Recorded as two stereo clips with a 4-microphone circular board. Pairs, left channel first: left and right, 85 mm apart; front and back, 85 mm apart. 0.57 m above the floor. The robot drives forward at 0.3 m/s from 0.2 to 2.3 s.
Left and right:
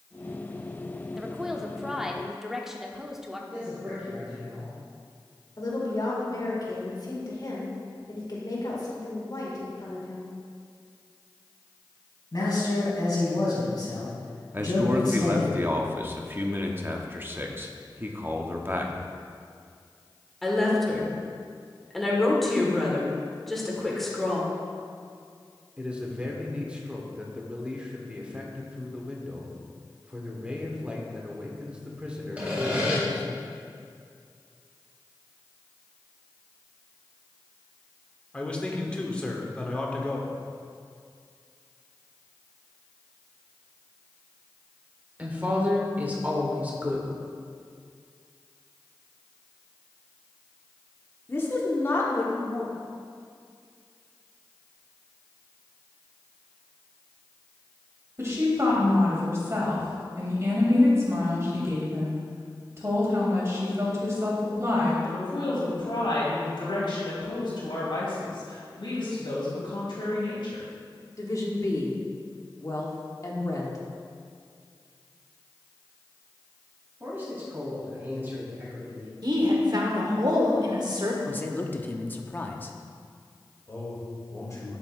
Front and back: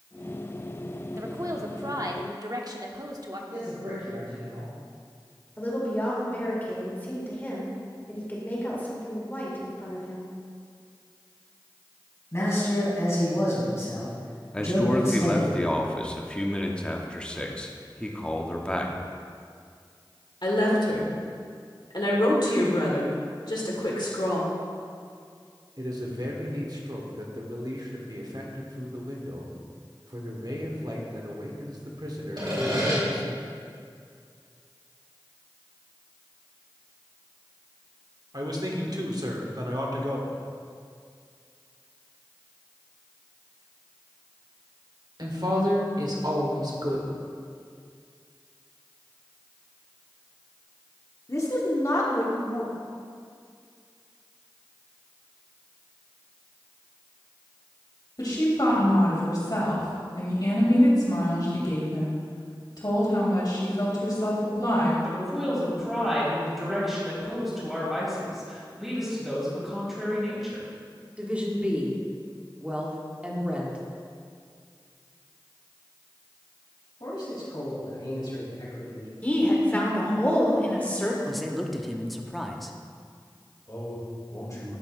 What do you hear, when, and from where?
1.2 s a woman speaking: 170° right, 0.8 m; by 3.4 s 175° right, 1.0 m
3.5 s a man speaking: 160° right, 2.5 m
5.6 s a woman speaking: 65° left, 2 m
12.3 s a man speaking: 55° left, 3.5 m
14.5 s a man speaking: 65° right, 0.8 m
20.4 s a woman speaking: 5° left, 1.8 m
25.8 s a man speaking: 165° right, 1.4 m
32.4 s sawing: 165° right, 3.5 m
38.3 s a man speaking: 165° left, 1.3 m
45.2 s a woman speaking: 155° right, 1.7 m
51.3 s a woman speaking: 40° left, 1.4 m
58.2 s a woman speaking: 35° right, 3 m
65.0 s a woman speaking: 95° left, 3.5 m
71.2 s a woman speaking: 115° left, 1.4 m
77.0 s a man speaking: 25° right, 3.5 m
79.2 s a woman speaking: 70° right, 1.6 m
81.3 s a man speaking: 95° left, 0.7 m
83.7 s a man speaking: 45° left, 2.5 m